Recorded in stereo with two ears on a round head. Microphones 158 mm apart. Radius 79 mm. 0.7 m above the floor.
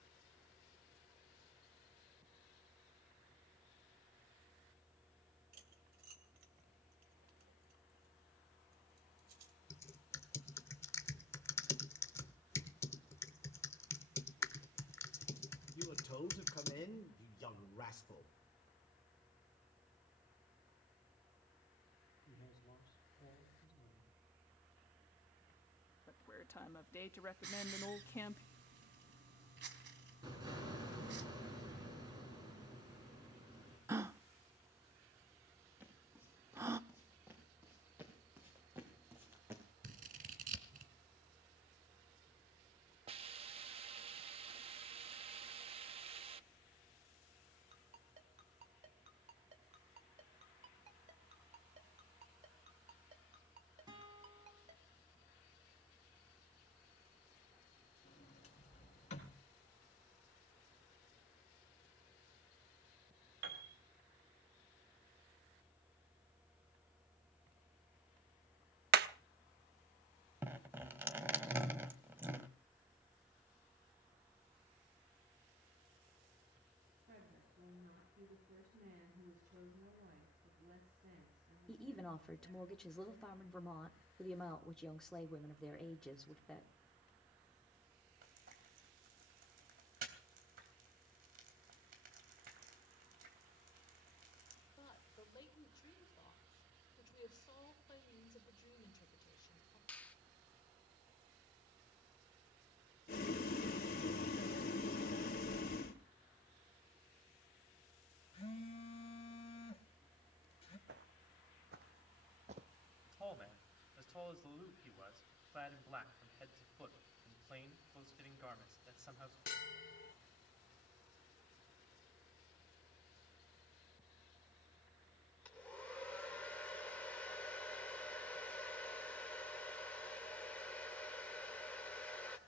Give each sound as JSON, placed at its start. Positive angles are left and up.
{"t": 5.5, "sound": "cutlery clinking", "side_deg": -55, "distance_m": 2.5}
{"t": 9.7, "sound": "typing on a keyboard", "side_deg": 15, "distance_m": 0.8}
{"t": 15.8, "sound": "a man speaking", "side_deg": 25, "distance_m": 2.0}
{"t": 22.2, "sound": "a man speaking", "side_deg": 25, "distance_m": 6.0}
{"t": 26.1, "sound": "a woman speaking", "side_deg": 15, "distance_m": 0.7}
{"t": 27.4, "sound": "a hiss", "side_deg": -70, "distance_m": 2.5}
{"t": 30.2, "sound": "an explosion", "side_deg": -25, "distance_m": 6.5}
{"t": 33.9, "sound": "a gasp", "side_deg": -15, "distance_m": 0.5}
{"t": 35.8, "sound": "footsteps", "side_deg": -10, "distance_m": 8.5}
{"t": 39.8, "sound": "scissors", "side_deg": -50, "distance_m": 1.9}
{"t": 43.1, "sound": "a hiss", "side_deg": -35, "distance_m": 0.6}
{"t": 47.7, "sound": "a ringtone", "side_deg": -40, "distance_m": 2.0}
{"t": 53.9, "sound": "a guitar", "side_deg": -25, "distance_m": 7.0}
{"t": 58.0, "sound": "a sliding door", "side_deg": 40, "distance_m": 4.0}
{"t": 63.4, "sound": "a piano", "side_deg": -80, "distance_m": 3.5}
{"t": 68.9, "sound": "hammering", "side_deg": -60, "distance_m": 0.9}
{"t": 70.4, "sound": "dripping", "side_deg": -15, "distance_m": 1.4}
{"t": 77.1, "sound": "a woman speaking", "side_deg": -50, "distance_m": 5.0}
{"t": 81.7, "sound": "a woman speaking", "side_deg": 5, "distance_m": 1.6}
{"t": 88.2, "sound": "frying", "side_deg": -55, "distance_m": 3.5}
{"t": 94.8, "sound": "a woman speaking", "side_deg": 25, "distance_m": 3.0}
{"t": 99.9, "sound": "a finger snap", "side_deg": 10, "distance_m": 0.8}
{"t": 103.1, "sound": "boiling", "side_deg": 50, "distance_m": 2.0}
{"t": 108.3, "sound": "a phone buzzing", "side_deg": 30, "distance_m": 1.3}
{"t": 110.9, "sound": "footsteps", "side_deg": -65, "distance_m": 1.8}
{"t": 113.0, "sound": "a man speaking", "side_deg": -5, "distance_m": 4.0}
{"t": 119.5, "sound": "a bell", "side_deg": 50, "distance_m": 1.8}
{"t": 125.5, "sound": "a hair dryer", "side_deg": 10, "distance_m": 2.5}